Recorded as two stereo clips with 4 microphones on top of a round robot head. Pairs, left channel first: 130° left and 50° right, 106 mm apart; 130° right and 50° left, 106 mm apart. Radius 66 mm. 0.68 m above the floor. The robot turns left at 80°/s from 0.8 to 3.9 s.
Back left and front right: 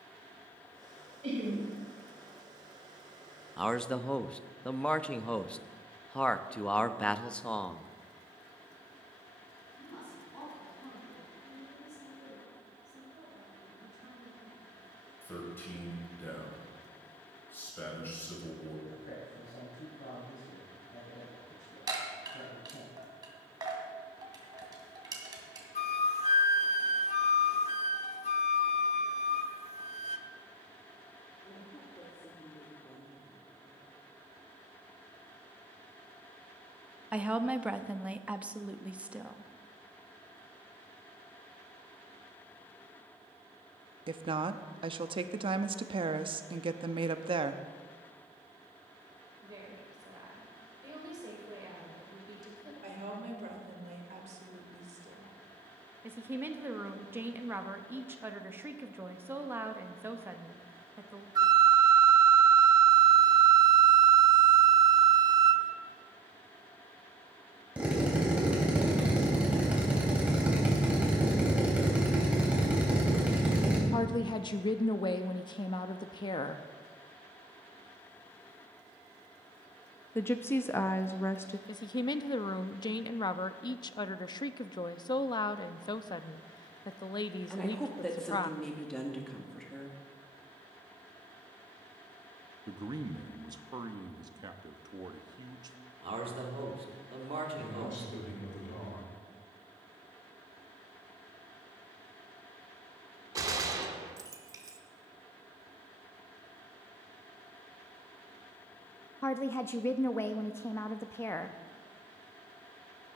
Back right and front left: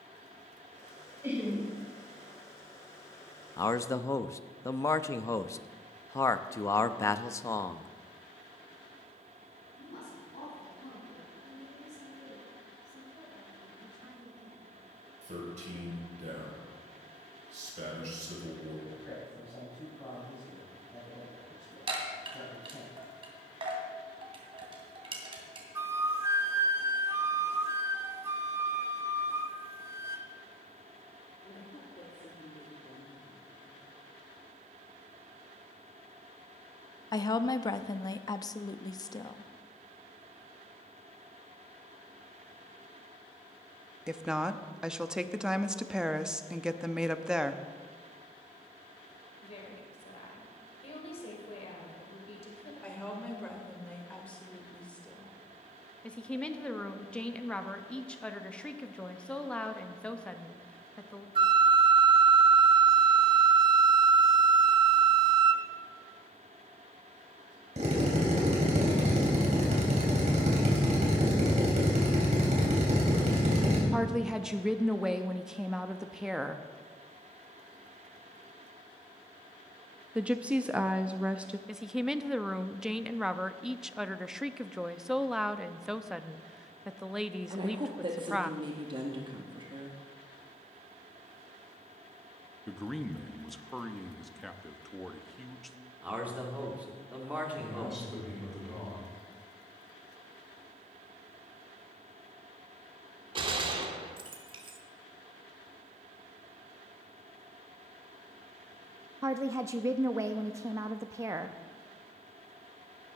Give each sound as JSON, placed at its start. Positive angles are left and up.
{"t": 1.2, "sound": "laughter", "azimuth_deg": -15, "distance_m": 5.5}
{"t": 3.6, "sound": "a man speaking", "azimuth_deg": -130, "distance_m": 0.5}
{"t": 9.8, "sound": "a woman speaking", "azimuth_deg": -155, "distance_m": 7.0}
{"t": 11.4, "sound": "a woman speaking", "azimuth_deg": -10, "distance_m": 5.5}
{"t": 15.2, "sound": "a man speaking", "azimuth_deg": 60, "distance_m": 4.5}
{"t": 18.9, "sound": "a man speaking", "azimuth_deg": 160, "distance_m": 5.0}
{"t": 21.9, "sound": "a chime", "azimuth_deg": 5, "distance_m": 2.5}
{"t": 25.8, "sound": "a flute", "azimuth_deg": 115, "distance_m": 0.6}
{"t": 31.4, "sound": "a woman speaking", "azimuth_deg": -170, "distance_m": 2.0}
{"t": 37.1, "sound": "a woman speaking", "azimuth_deg": -120, "distance_m": 0.7}
{"t": 44.1, "sound": "a woman speaking", "azimuth_deg": -35, "distance_m": 0.7}
{"t": 49.4, "sound": "a woman speaking", "azimuth_deg": -105, "distance_m": 2.5}
{"t": 52.8, "sound": "a woman speaking", "azimuth_deg": -55, "distance_m": 2.5}
{"t": 56.0, "sound": "a woman speaking", "azimuth_deg": -70, "distance_m": 1.0}
{"t": 61.4, "sound": "a flute", "azimuth_deg": 5, "distance_m": 0.8}
{"t": 67.8, "sound": "a drill", "azimuth_deg": 30, "distance_m": 3.5}
{"t": 73.9, "sound": "a woman speaking", "azimuth_deg": 130, "distance_m": 0.6}
{"t": 80.2, "sound": "a woman speaking", "azimuth_deg": 110, "distance_m": 0.6}
{"t": 81.7, "sound": "a woman speaking", "azimuth_deg": 130, "distance_m": 0.5}
{"t": 87.5, "sound": "a woman speaking", "azimuth_deg": 50, "distance_m": 1.5}
{"t": 92.7, "sound": "a man speaking", "azimuth_deg": -45, "distance_m": 0.9}
{"t": 96.0, "sound": "a man speaking", "azimuth_deg": -25, "distance_m": 2.5}
{"t": 97.5, "sound": "a man speaking", "azimuth_deg": 140, "distance_m": 6.5}
{"t": 103.3, "sound": "a gunshot", "azimuth_deg": 10, "distance_m": 1.2}
{"t": 109.2, "sound": "a woman speaking", "azimuth_deg": 85, "distance_m": 0.6}